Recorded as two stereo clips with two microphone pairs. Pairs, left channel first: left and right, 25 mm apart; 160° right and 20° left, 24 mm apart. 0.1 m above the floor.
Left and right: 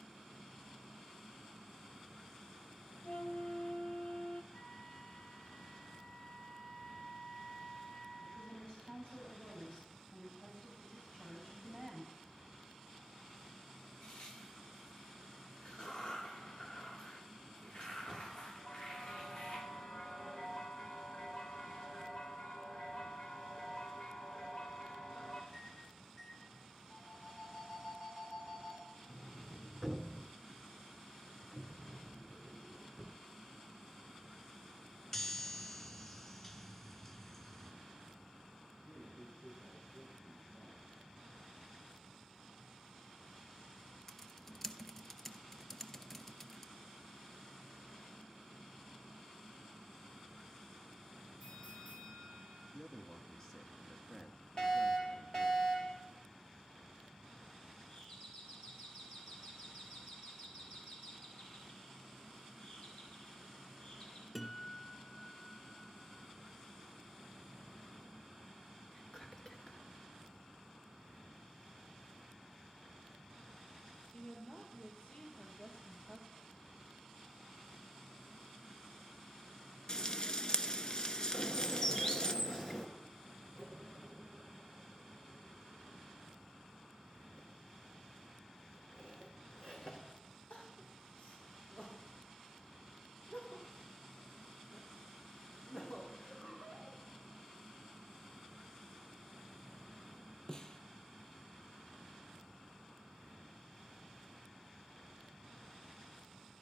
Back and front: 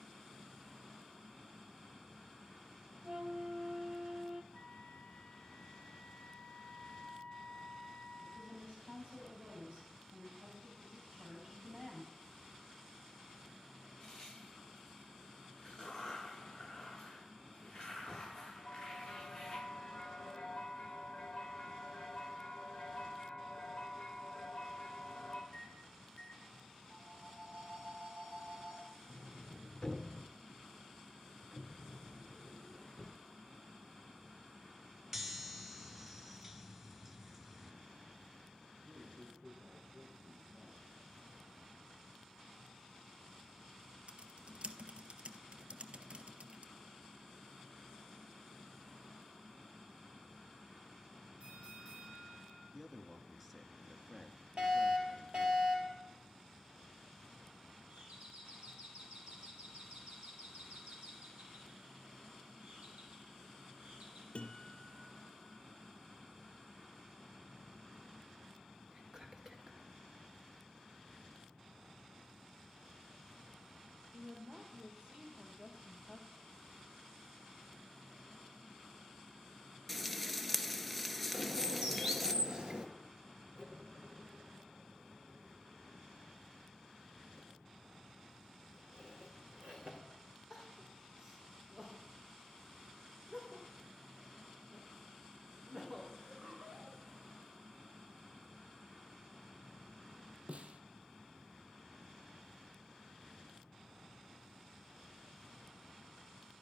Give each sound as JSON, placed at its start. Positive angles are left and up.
{"t": 3.0, "sound": "a flute", "azimuth_deg": 60, "distance_m": 0.6}
{"t": 4.5, "sound": "a flute", "azimuth_deg": 130, "distance_m": 3.0}
{"t": 8.2, "sound": "a woman speaking", "azimuth_deg": 50, "distance_m": 9.5}
{"t": 14.0, "sound": "a crack", "azimuth_deg": 120, "distance_m": 8.0}
{"t": 18.6, "sound": "a bell", "azimuth_deg": 135, "distance_m": 4.0}
{"t": 25.5, "sound": "a microwave", "azimuth_deg": 130, "distance_m": 3.0}
{"t": 26.9, "sound": "a phone ringing", "azimuth_deg": 60, "distance_m": 8.5}
{"t": 29.1, "sound": "a sliding door", "azimuth_deg": 180, "distance_m": 1.2}
{"t": 35.1, "sound": "a chime", "azimuth_deg": 60, "distance_m": 0.7}
{"t": 38.8, "sound": "a man speaking", "azimuth_deg": 35, "distance_m": 5.5}
{"t": 44.1, "sound": "typing on a keyboard", "azimuth_deg": 20, "distance_m": 0.7}
{"t": 51.4, "sound": "a bell", "azimuth_deg": 60, "distance_m": 5.0}
{"t": 52.7, "sound": "a man speaking", "azimuth_deg": 85, "distance_m": 1.3}
{"t": 54.6, "sound": "a fire alarm", "azimuth_deg": 45, "distance_m": 3.5}
{"t": 57.9, "sound": "a doorbell", "azimuth_deg": 45, "distance_m": 5.0}
{"t": 64.3, "sound": "a guitar", "azimuth_deg": 180, "distance_m": 1.6}
{"t": 68.9, "sound": "whispering", "azimuth_deg": 55, "distance_m": 2.0}
{"t": 74.1, "sound": "a woman speaking", "azimuth_deg": 70, "distance_m": 3.0}
{"t": 79.9, "sound": "frying", "azimuth_deg": 105, "distance_m": 0.6}
{"t": 81.3, "sound": "a bird", "azimuth_deg": 40, "distance_m": 1.8}
{"t": 83.5, "sound": "cutlery clinking", "azimuth_deg": 50, "distance_m": 4.0}
{"t": 90.5, "sound": "crying", "azimuth_deg": 85, "distance_m": 5.0}
{"t": 96.2, "sound": "laughter", "azimuth_deg": 50, "distance_m": 7.5}
{"t": 100.5, "sound": "a snare drum", "azimuth_deg": 35, "distance_m": 0.7}